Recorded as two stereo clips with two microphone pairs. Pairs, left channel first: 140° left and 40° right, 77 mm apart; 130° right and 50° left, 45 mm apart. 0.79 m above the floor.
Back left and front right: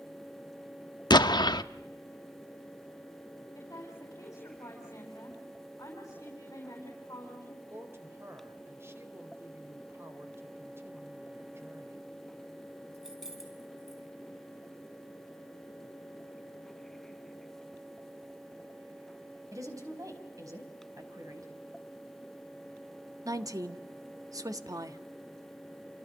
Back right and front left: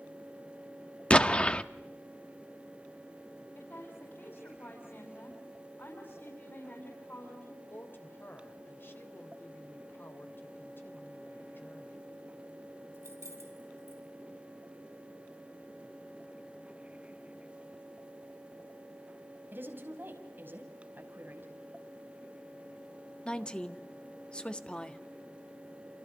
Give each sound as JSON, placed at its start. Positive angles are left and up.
{"t": 1.1, "sound": "an explosion", "azimuth_deg": 160, "distance_m": 0.8}
{"t": 3.5, "sound": "a woman speaking", "azimuth_deg": -170, "distance_m": 5.0}
{"t": 7.7, "sound": "a woman speaking", "azimuth_deg": -95, "distance_m": 3.0}
{"t": 12.9, "sound": "keys jangling", "azimuth_deg": 45, "distance_m": 6.5}
{"t": 19.5, "sound": "a woman speaking", "azimuth_deg": 5, "distance_m": 5.5}
{"t": 23.2, "sound": "a woman speaking", "azimuth_deg": -70, "distance_m": 1.5}